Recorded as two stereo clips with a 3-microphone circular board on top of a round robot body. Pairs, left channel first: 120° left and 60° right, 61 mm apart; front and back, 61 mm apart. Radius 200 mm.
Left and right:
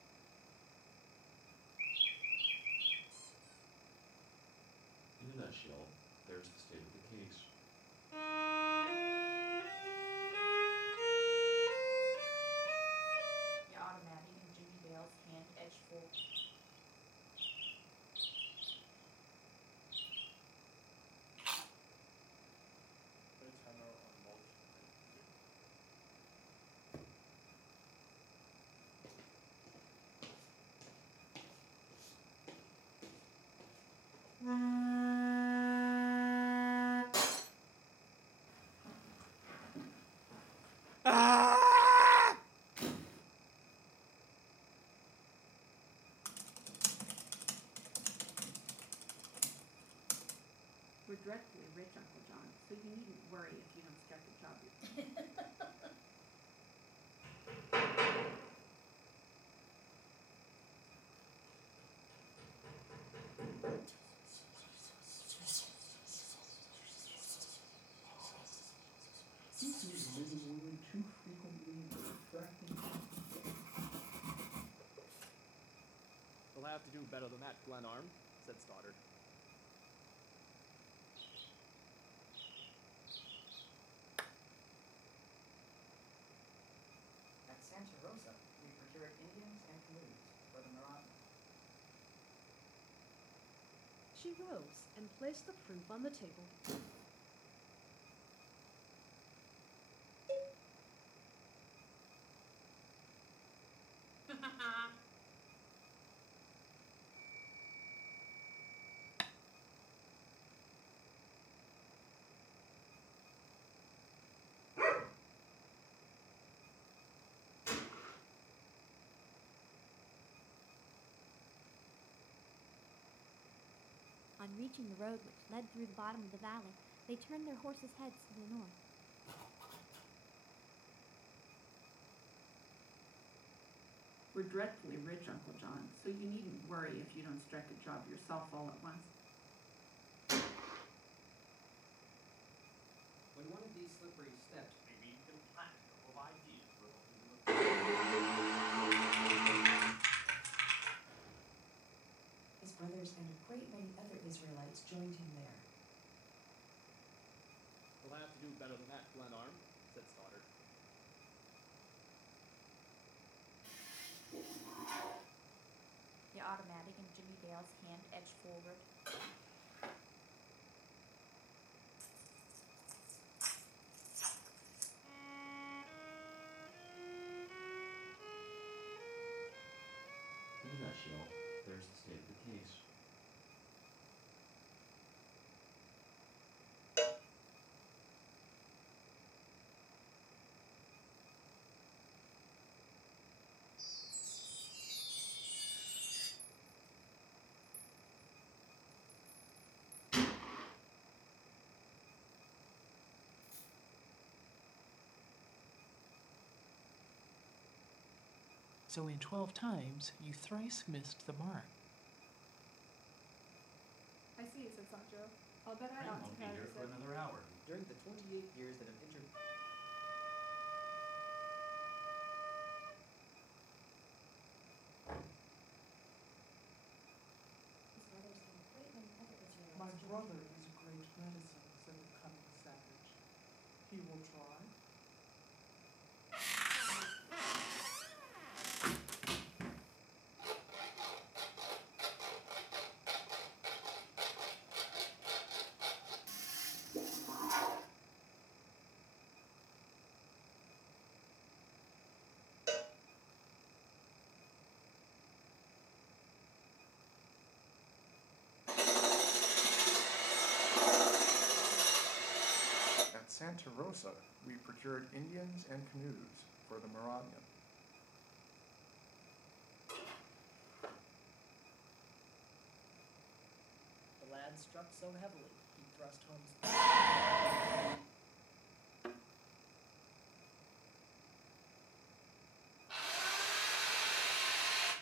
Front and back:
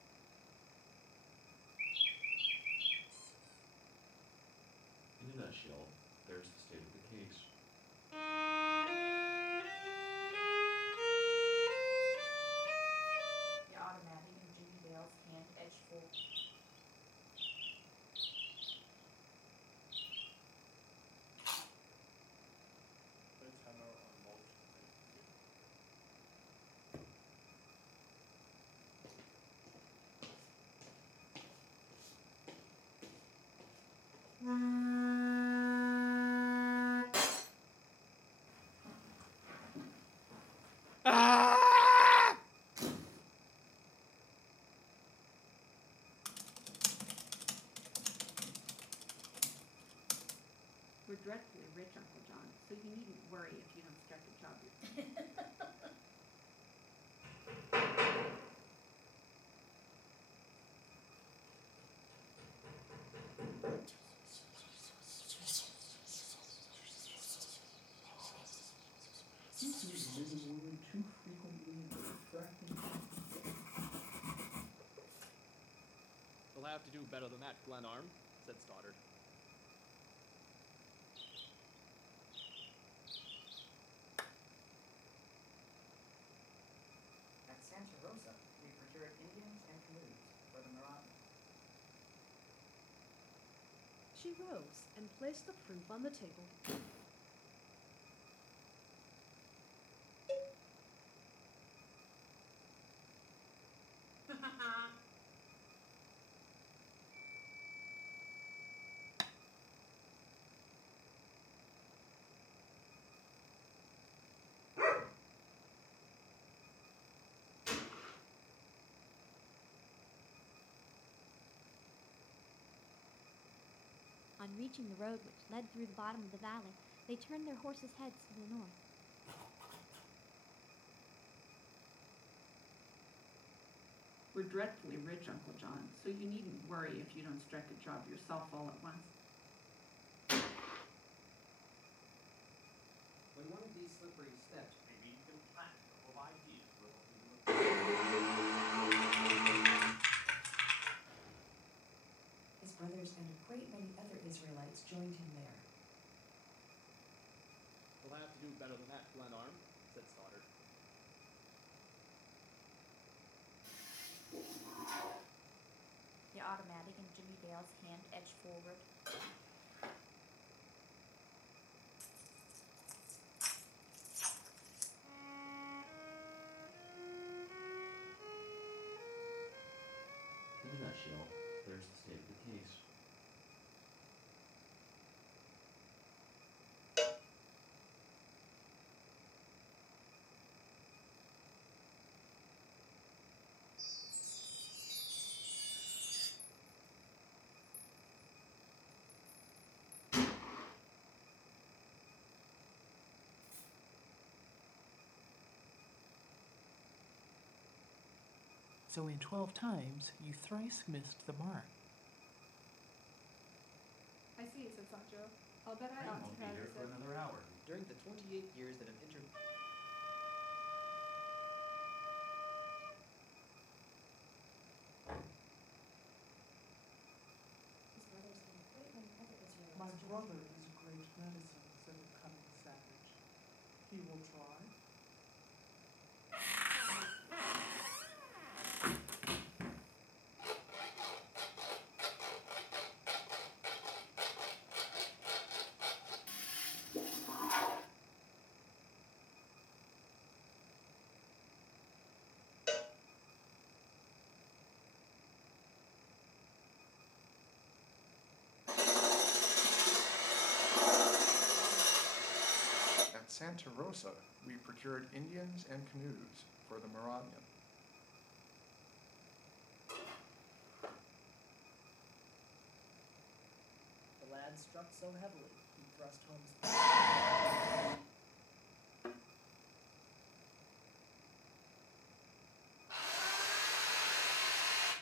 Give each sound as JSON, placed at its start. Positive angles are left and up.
{"t": 1.8, "sound": "a bird", "azimuth_deg": 105, "distance_m": 1.8}
{"t": 3.1, "sound": "a squeak", "azimuth_deg": 125, "distance_m": 3.5}
{"t": 5.2, "sound": "a man speaking", "azimuth_deg": 120, "distance_m": 3.0}
{"t": 8.1, "sound": "a violin", "azimuth_deg": 100, "distance_m": 1.4}
{"t": 13.7, "sound": "a woman speaking", "azimuth_deg": 160, "distance_m": 5.5}
{"t": 16.1, "sound": "a bird", "azimuth_deg": 70, "distance_m": 0.7}
{"t": 21.4, "sound": "chewing", "azimuth_deg": 10, "distance_m": 0.7}
{"t": 23.4, "sound": "hammering", "azimuth_deg": 145, "distance_m": 1.3}
{"t": 29.0, "sound": "footsteps", "azimuth_deg": 165, "distance_m": 0.9}
{"t": 34.4, "sound": "a flute", "azimuth_deg": 155, "distance_m": 1.6}
{"t": 37.1, "sound": "breaking glass", "azimuth_deg": 110, "distance_m": 1.8}
{"t": 38.5, "sound": "footsteps", "azimuth_deg": 145, "distance_m": 5.5}
{"t": 41.0, "sound": "a scream", "azimuth_deg": -65, "distance_m": 0.7}
{"t": 42.8, "sound": "a camera shutter", "azimuth_deg": -170, "distance_m": 1.1}
{"t": 46.2, "sound": "typing on a keyboard", "azimuth_deg": 80, "distance_m": 1.1}
{"t": 51.1, "sound": "a woman speaking", "azimuth_deg": -60, "distance_m": 1.5}
{"t": 54.8, "sound": "a giggle", "azimuth_deg": 115, "distance_m": 1.1}
{"t": 57.2, "sound": "hammering", "azimuth_deg": 150, "distance_m": 3.0}
{"t": 63.9, "sound": "whispering", "azimuth_deg": 85, "distance_m": 1.8}
{"t": 69.6, "sound": "a man speaking", "azimuth_deg": 150, "distance_m": 1.9}
{"t": 71.9, "sound": "writing", "azimuth_deg": -45, "distance_m": 0.7}
{"t": 74.8, "sound": "keys jangling", "azimuth_deg": 155, "distance_m": 6.0}
{"t": 76.5, "sound": "a man speaking", "azimuth_deg": 110, "distance_m": 0.6}
{"t": 81.2, "sound": "a bird", "azimuth_deg": -90, "distance_m": 2.0}
{"t": 84.2, "sound": "a clap", "azimuth_deg": 0, "distance_m": 1.0}
{"t": 87.5, "sound": "a man speaking", "azimuth_deg": 130, "distance_m": 4.0}
{"t": 94.2, "sound": "a woman speaking", "azimuth_deg": 60, "distance_m": 0.8}
{"t": 96.6, "sound": "a camera shutter", "azimuth_deg": -65, "distance_m": 0.6}
{"t": 100.3, "sound": "a cowbell", "azimuth_deg": -95, "distance_m": 1.9}
{"t": 104.3, "sound": "laughter", "azimuth_deg": -145, "distance_m": 1.7}
{"t": 107.1, "sound": "a flute", "azimuth_deg": 150, "distance_m": 3.0}
{"t": 109.2, "sound": "tapping", "azimuth_deg": -175, "distance_m": 0.5}
{"t": 114.8, "sound": "a dog barking", "azimuth_deg": 145, "distance_m": 5.5}
{"t": 117.7, "sound": "a gunshot", "azimuth_deg": 85, "distance_m": 3.0}
{"t": 124.4, "sound": "a woman speaking", "azimuth_deg": -60, "distance_m": 0.5}
{"t": 129.2, "sound": "a zipper", "azimuth_deg": 125, "distance_m": 1.1}
{"t": 134.3, "sound": "a woman speaking", "azimuth_deg": 75, "distance_m": 3.0}
{"t": 140.3, "sound": "a gunshot", "azimuth_deg": -65, "distance_m": 1.2}
{"t": 143.3, "sound": "a man speaking", "azimuth_deg": -155, "distance_m": 2.5}
{"t": 144.8, "sound": "a man speaking", "azimuth_deg": 165, "distance_m": 5.0}
{"t": 147.5, "sound": "a blender", "azimuth_deg": 155, "distance_m": 6.0}
{"t": 148.9, "sound": "typing on a keyboard", "azimuth_deg": -75, "distance_m": 0.8}
{"t": 151.1, "sound": "an explosion", "azimuth_deg": -110, "distance_m": 2.0}
{"t": 152.6, "sound": "a woman speaking", "azimuth_deg": 130, "distance_m": 4.5}
{"t": 158.0, "sound": "a man speaking", "azimuth_deg": 155, "distance_m": 1.0}
{"t": 163.6, "sound": "a toilet flushing", "azimuth_deg": -165, "distance_m": 3.0}
{"t": 166.3, "sound": "a woman speaking", "azimuth_deg": -35, "distance_m": 1.3}
{"t": 169.1, "sound": "dishes clattering", "azimuth_deg": 175, "distance_m": 3.5}
{"t": 172.0, "sound": "tearing paper", "azimuth_deg": -95, "distance_m": 1.8}
{"t": 175.0, "sound": "a violin", "azimuth_deg": -160, "distance_m": 0.7}
{"t": 180.6, "sound": "a man speaking", "azimuth_deg": 150, "distance_m": 4.0}
{"t": 187.0, "sound": "a cowbell", "azimuth_deg": 90, "distance_m": 1.1}
{"t": 193.8, "sound": "a chime", "azimuth_deg": -160, "distance_m": 3.5}
{"t": 196.4, "sound": "a rattle", "azimuth_deg": -10, "distance_m": 1.4}
{"t": 200.1, "sound": "a gunshot", "azimuth_deg": 45, "distance_m": 1.7}
{"t": 203.4, "sound": "cutlery clinking", "azimuth_deg": 125, "distance_m": 1.0}
{"t": 208.9, "sound": "a woman speaking", "azimuth_deg": -170, "distance_m": 0.7}
{"t": 214.4, "sound": "a woman speaking", "azimuth_deg": 80, "distance_m": 1.4}
{"t": 216.0, "sound": "a man speaking", "azimuth_deg": -145, "distance_m": 5.0}
{"t": 217.7, "sound": "a man speaking", "azimuth_deg": 105, "distance_m": 1.6}
{"t": 219.3, "sound": "a flute", "azimuth_deg": 105, "distance_m": 3.0}
{"t": 225.1, "sound": "knocking", "azimuth_deg": 115, "distance_m": 4.0}
{"t": 227.9, "sound": "a woman speaking", "azimuth_deg": -175, "distance_m": 5.0}
{"t": 229.8, "sound": "a woman speaking", "azimuth_deg": 150, "distance_m": 2.0}
{"t": 236.3, "sound": "a cupboard door", "azimuth_deg": -150, "distance_m": 0.7}
{"t": 240.4, "sound": "an alarm clock", "azimuth_deg": -45, "distance_m": 1.0}
{"t": 246.3, "sound": "a toilet flushing", "azimuth_deg": -65, "distance_m": 0.9}
{"t": 252.7, "sound": "a cowbell", "azimuth_deg": -80, "distance_m": 1.4}
{"t": 258.7, "sound": "hammering", "azimuth_deg": 165, "distance_m": 5.0}
{"t": 263.1, "sound": "a man speaking", "azimuth_deg": 80, "distance_m": 1.2}
{"t": 269.9, "sound": "dishes clattering", "azimuth_deg": 150, "distance_m": 5.5}
{"t": 274.2, "sound": "a man speaking", "azimuth_deg": -160, "distance_m": 1.7}
{"t": 276.6, "sound": "a shout", "azimuth_deg": -20, "distance_m": 1.1}
{"t": 279.0, "sound": "a thud", "azimuth_deg": 40, "distance_m": 0.9}
{"t": 282.9, "sound": "a drill", "azimuth_deg": -155, "distance_m": 3.5}